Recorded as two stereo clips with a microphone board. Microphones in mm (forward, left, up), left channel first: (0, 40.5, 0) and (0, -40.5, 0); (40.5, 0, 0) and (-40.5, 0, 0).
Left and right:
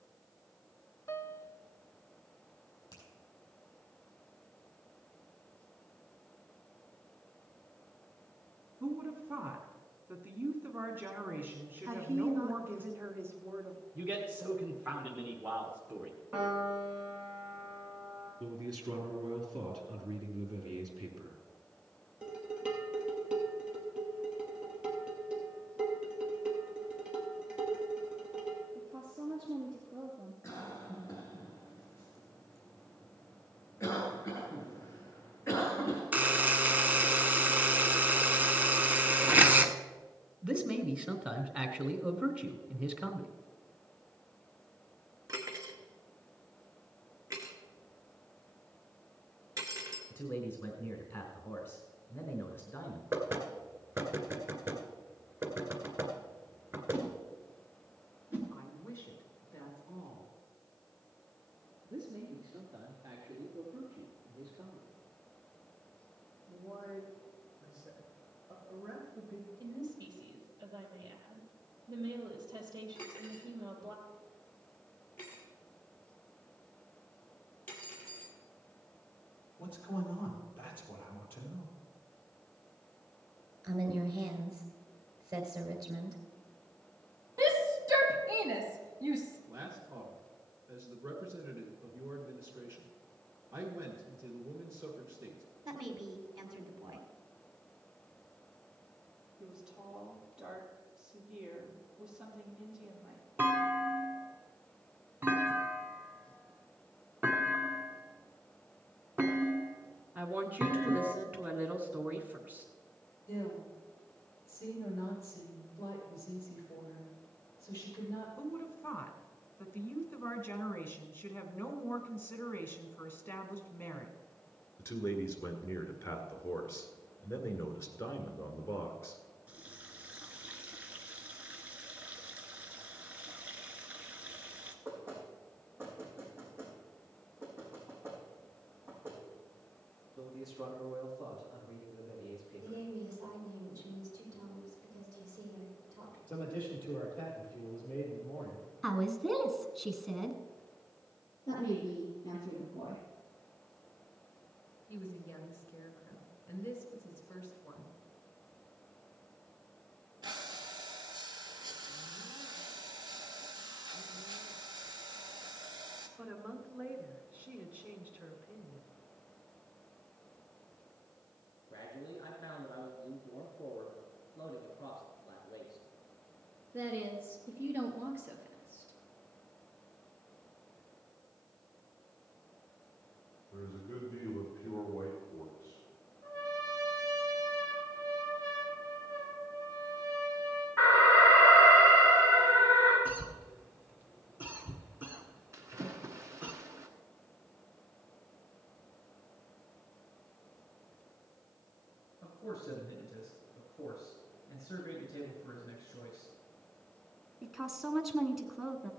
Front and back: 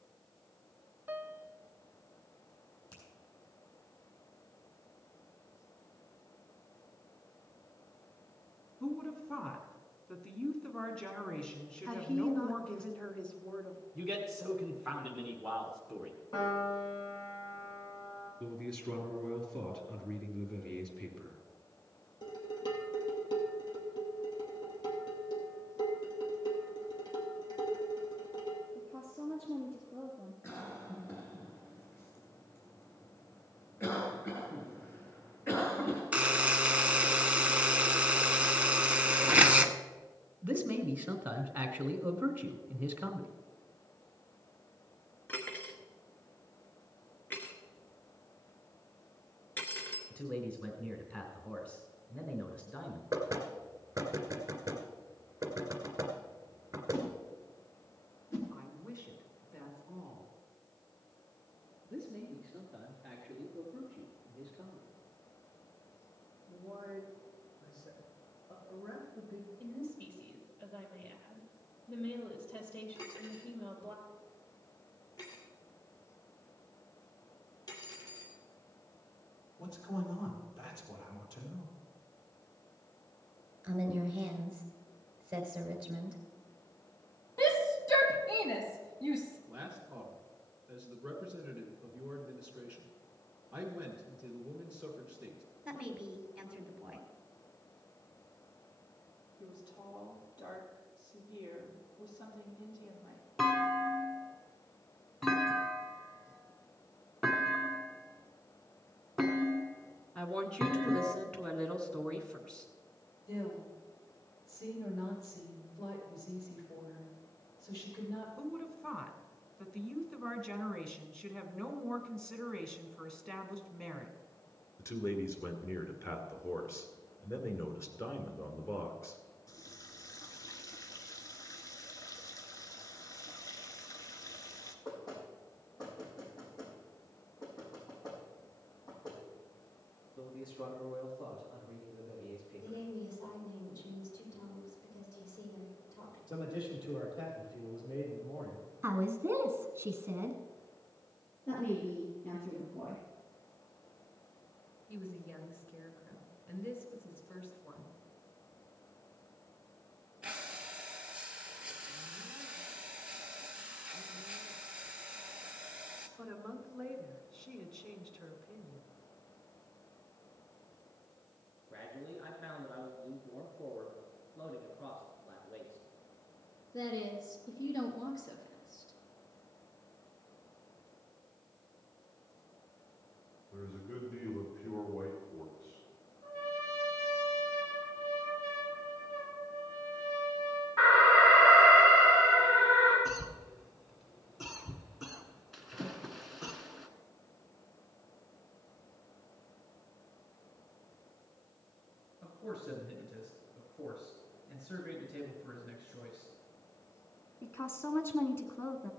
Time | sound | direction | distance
1.1 | a piano | 125° left | 0.5 m
2.9 | a finger snap | 45° left | 5 m
8.8 | a woman speaking | 65° right | 1.3 m
11.8 | a woman speaking | 70° right | 1.3 m
13.9 | a man speaking | 85° right | 1.5 m
16.3 | a piano | 25° right | 5.5 m
18.4 | a man speaking | 75° right | 3 m
22.2 | dishes clattering | 15° right | 2.5 m
28.8 | a woman speaking | 60° right | 2.5 m
30.4 | a cough | 50° left | 2.5 m
36.1 | a buzzer | 130° right | 0.6 m
40.4 | a man speaking | 150° right | 1.1 m
45.3 | cutlery clinking | 60° right | 1.4 m
50.1 | a man speaking | 55° left | 1.2 m
53.1 | knocking | 140° right | 2.0 m
56.9 | a whoosh | 35° right | 2.5 m
58.5 | a woman speaking | 35° left | 2.5 m
61.9 | a man speaking | 75° right | 2 m
66.5 | a man speaking | 15° right | 6.5 m
69.6 | a woman speaking | 60° right | 3.5 m
73.0 | cutlery clinking | 25° left | 2.5 m
79.6 | a man speaking | 25° left | 4.5 m
83.6 | a woman speaking | 115° right | 2 m
87.4 | a shout | 45° right | 2.5 m
89.5 | a man speaking | 110° right | 1.6 m
95.7 | a woman speaking | 105° right | 2 m
99.4 | a woman speaking | 10° right | 5 m
103.4 | a clunk | 85° right | 1.2 m
110.2 | a woman speaking | 60° right | 1.5 m
113.3 | a woman speaking | 35° left | 5 m
118.4 | a woman speaking | 70° left | 1.2 m
124.8 | a man speaking | 40° left | 1.6 m
129.5 | a running tap | 25° right | 1.2 m
134.8 | knocking | 30° right | 5.5 m
140.2 | a man speaking | 5° right | 6.5 m
142.6 | a woman speaking | 40° right | 6.5 m
146.3 | a man speaking | 25° left | 4 m
148.8 | a woman speaking | 175° right | 1.3 m
151.5 | a woman speaking | 55° left | 4.5 m
154.9 | a woman speaking | 45° left | 2.0 m
160.2 | breathing | 105° right | 1.1 m
166.2 | a woman speaking | 70° right | 1.5 m
171.7 | a man speaking | 50° left | 5.5 m
176.7 | a woman speaking | 35° right | 2.5 m
183.5 | a man speaking | 30° left | 5 m
186.2 | a trumpet | 55° right | 3.5 m
190.8 | an alarm | 25° left | 6 m
193.1 | a cough | 100° right | 1.1 m
195.5 | a splash | 90° right | 1.2 m
202.2 | a man speaking | 50° left | 2 m
207.4 | a woman speaking | 10° right | 1.2 m